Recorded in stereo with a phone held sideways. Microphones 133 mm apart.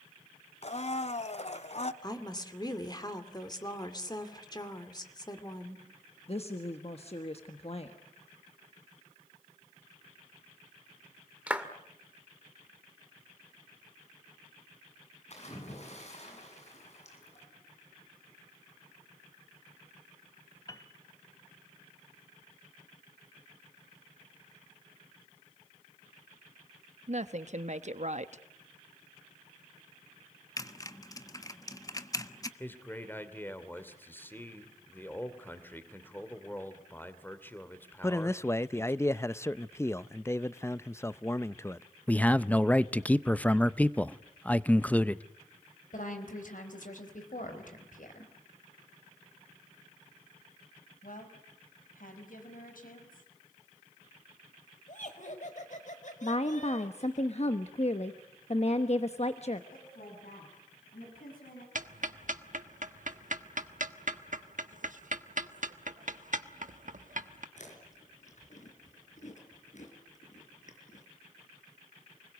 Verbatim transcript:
"I must really have those large stuffed jars," said one. "This is his most serious complaint." "Nothing can make it right." His great idea was to see the old country control the world by virtue of its power. Put in this way, the idea had a certain appeal, and David found himself warming to it. "We have no right to keep her from her people," I concluded. "But I am three times as rich as before," returned Pierre. "Well, have you given her a chance?" By and by, something hummed queerly. The man gave a slight jerk. It fled back, and the prince ran up.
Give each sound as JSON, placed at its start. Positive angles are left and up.
{"t": 0.6, "sound": "a blender", "side_deg": 50, "distance_m": 1.0}
{"t": 2.0, "sound": "a woman speaking", "side_deg": 30, "distance_m": 2.5}
{"t": 6.3, "sound": "a woman speaking", "side_deg": 45, "distance_m": 1.4}
{"t": 11.5, "sound": "a clap", "side_deg": -10, "distance_m": 2.0}
{"t": 15.3, "sound": "a splash", "side_deg": 55, "distance_m": 7.5}
{"t": 20.7, "sound": "a piano", "side_deg": 30, "distance_m": 1.5}
{"t": 27.1, "sound": "a woman speaking", "side_deg": -55, "distance_m": 1.1}
{"t": 30.6, "sound": "typing on a keyboard", "side_deg": 25, "distance_m": 1.1}
{"t": 32.6, "sound": "a man speaking", "side_deg": 15, "distance_m": 2.5}
{"t": 38.0, "sound": "a man speaking", "side_deg": 20, "distance_m": 0.5}
{"t": 42.1, "sound": "a man speaking", "side_deg": 10, "distance_m": 0.6}
{"t": 45.9, "sound": "a woman speaking", "side_deg": 70, "distance_m": 4.0}
{"t": 51.0, "sound": "a woman speaking", "side_deg": 80, "distance_m": 5.5}
{"t": 54.9, "sound": "laughter", "side_deg": 65, "distance_m": 4.5}
{"t": 56.2, "sound": "a woman speaking", "side_deg": 50, "distance_m": 1.1}
{"t": 59.7, "sound": "a woman speaking", "side_deg": 85, "distance_m": 6.0}
{"t": 61.8, "sound": "ticking", "side_deg": -70, "distance_m": 1.3}
{"t": 67.5, "sound": "chewing", "side_deg": 60, "distance_m": 5.5}